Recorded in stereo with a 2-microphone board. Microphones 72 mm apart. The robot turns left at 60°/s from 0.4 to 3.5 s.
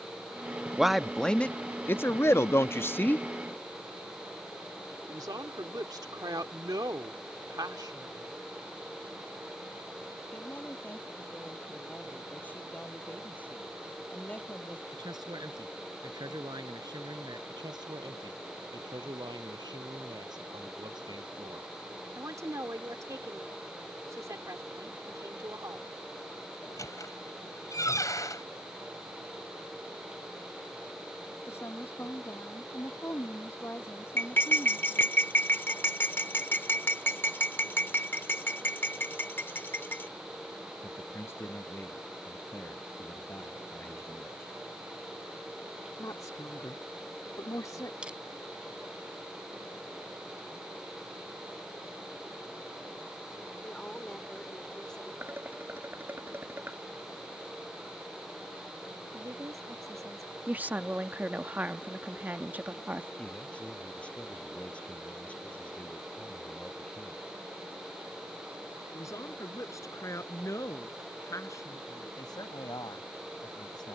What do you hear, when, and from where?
0.8 s a man speaking: 170° right; by 3.3 s 40° left
5.1 s a woman speaking: 65° right (ahead or behind)
10.3 s a woman speaking: 25° left (ahead or behind)
14.9 s a man speaking: 70° right (ahead or behind)
17.5 s a man speaking: 70° right (ahead or behind)
22.1 s a woman speaking: 45° right (ahead or behind)
26.6 s a squeak: 50° left (ahead or behind)
31.5 s a woman speaking: 35° left (ahead or behind)
34.2 s cutlery clinking: 30° left (ahead or behind)
40.8 s a man speaking: 35° left (ahead or behind)
46.0 s a woman speaking: 55° left (ahead or behind)
48.0 s crushing: 15° right (ahead or behind)
53.6 s a woman speaking: 10° left (ahead or behind)
55.2 s dishes clattering: 25° right (ahead or behind)
59.1 s a woman speaking: 40° right (ahead or behind)
60.5 s a woman speaking: 25° right (ahead or behind)
63.2 s a man speaking: 20° left (ahead or behind)
68.9 s a woman speaking: 45° left (ahead or behind)
72.2 s a man speaking: 70° left (ahead or behind)